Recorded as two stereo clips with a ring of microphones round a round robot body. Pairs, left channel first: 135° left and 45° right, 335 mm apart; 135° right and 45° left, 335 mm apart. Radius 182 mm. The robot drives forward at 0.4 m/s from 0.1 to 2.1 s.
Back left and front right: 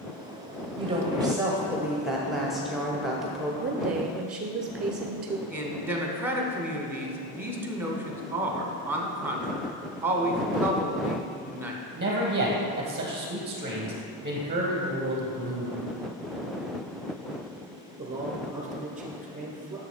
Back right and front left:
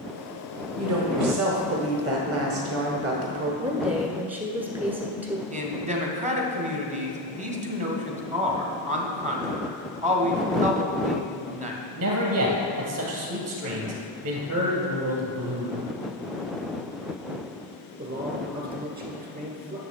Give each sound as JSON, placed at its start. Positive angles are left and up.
{"t": 0.8, "sound": "a woman speaking", "azimuth_deg": 25, "distance_m": 1.5}
{"t": 3.6, "sound": "a woman speaking", "azimuth_deg": -15, "distance_m": 1.2}
{"t": 5.5, "sound": "a man speaking", "azimuth_deg": 30, "distance_m": 1.3}
{"t": 11.9, "sound": "a man speaking", "azimuth_deg": 10, "distance_m": 2.5}
{"t": 18.0, "sound": "a man speaking", "azimuth_deg": 5, "distance_m": 1.7}